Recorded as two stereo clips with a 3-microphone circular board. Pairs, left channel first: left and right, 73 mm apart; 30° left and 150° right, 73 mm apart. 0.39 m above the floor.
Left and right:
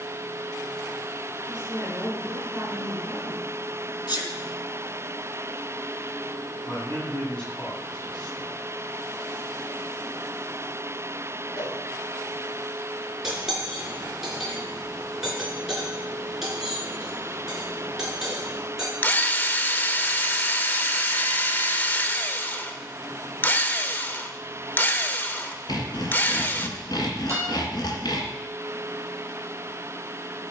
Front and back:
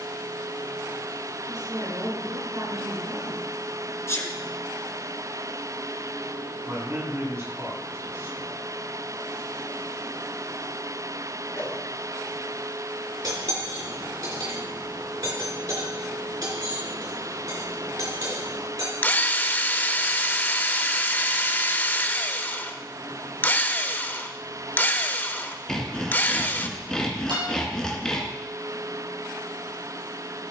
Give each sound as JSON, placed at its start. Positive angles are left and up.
{"t": 1.4, "sound": "a woman speaking", "azimuth_deg": -165, "distance_m": 4.0}
{"t": 4.1, "sound": "a sneeze", "azimuth_deg": 80, "distance_m": 3.5}
{"t": 6.7, "sound": "a man speaking", "azimuth_deg": 165, "distance_m": 3.5}
{"t": 11.5, "sound": "a whoosh", "azimuth_deg": 70, "distance_m": 3.5}
{"t": 13.2, "sound": "cutlery clinking", "azimuth_deg": -175, "distance_m": 3.5}
{"t": 19.0, "sound": "a drill", "azimuth_deg": 60, "distance_m": 0.6}
{"t": 25.7, "sound": "sawing", "azimuth_deg": 110, "distance_m": 1.8}
{"t": 27.3, "sound": "a guitar", "azimuth_deg": -145, "distance_m": 6.0}